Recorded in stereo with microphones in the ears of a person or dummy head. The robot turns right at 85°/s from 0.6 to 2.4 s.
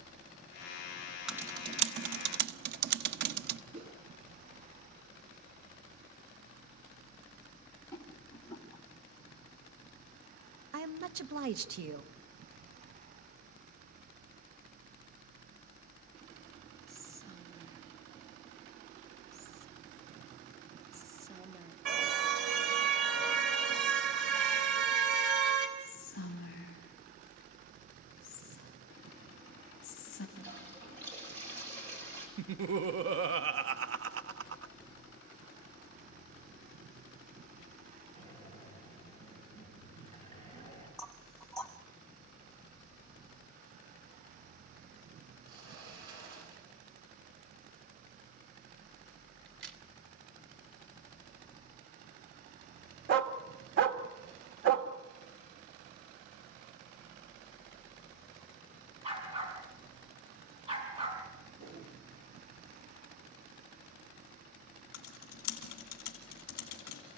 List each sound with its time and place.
1.3 s typing on a keyboard: centre (ahead or behind), 0.8 m; by 3.6 s 60° right (ahead or behind), 0.8 m
3.7 s a whoosh: 50° right (ahead or behind), 2.5 m
7.9 s a rattle: 20° left (ahead or behind), 3 m
10.7 s a woman speaking: 60° right (ahead or behind), 0.7 m
16.9 s whispering: 15° right (ahead or behind), 0.6 m
21.9 s a car horn: 75° right (ahead or behind), 2.5 m
25.8 s whispering: 60° left (ahead or behind), 3 m
30.4 s a toilet flushing: 50° right (ahead or behind), 4.5 m
32.4 s laughter: 70° right (ahead or behind), 0.9 m
38.2 s breathing: 45° right (ahead or behind), 5 m
41.0 s knocking: 5° left (ahead or behind), 1.0 m
45.5 s a sliding door: 90° right, 10 m
49.5 s a crack: 70° right (ahead or behind), 1.4 m
53.1 s a dog barking: 65° right (ahead or behind), 1.7 m
59.0 s a dog barking: 25° right (ahead or behind), 6 m
61.6 s a whoosh: 50° right (ahead or behind), 4.5 m
64.9 s typing on a keyboard: 60° left (ahead or behind), 3 m